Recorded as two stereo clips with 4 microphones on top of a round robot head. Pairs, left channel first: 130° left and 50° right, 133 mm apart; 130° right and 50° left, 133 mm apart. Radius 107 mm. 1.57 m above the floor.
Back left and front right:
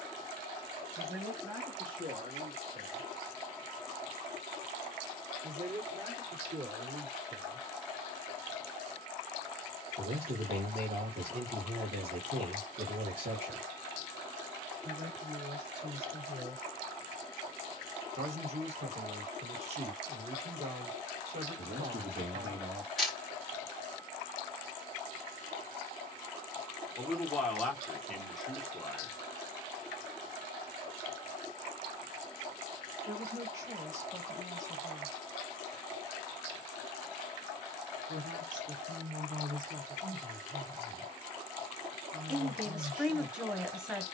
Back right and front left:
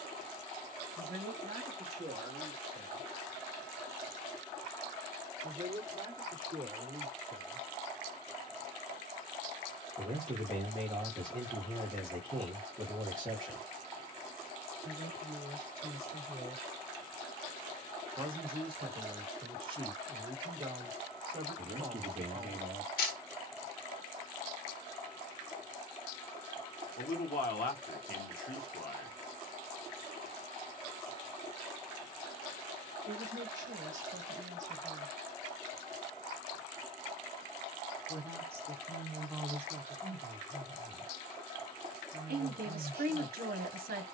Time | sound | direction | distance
1.0 | a man speaking | 20° left | 2 m
5.4 | a man speaking | 10° right | 3.5 m
10.0 | a man speaking | 10° right | 1.6 m
14.8 | a woman speaking | 5° right | 3.5 m
18.1 | a man speaking | 5° right | 2.0 m
21.6 | a man speaking | 10° left | 2.5 m
23.0 | a camera shutter | 140° right | 1.6 m
27.0 | a man speaking | 140° right | 1.4 m
33.1 | a woman speaking | 20° left | 1.7 m
38.1 | a woman speaking | 25° right | 1.7 m
42.3 | a woman speaking | 35° left | 1.1 m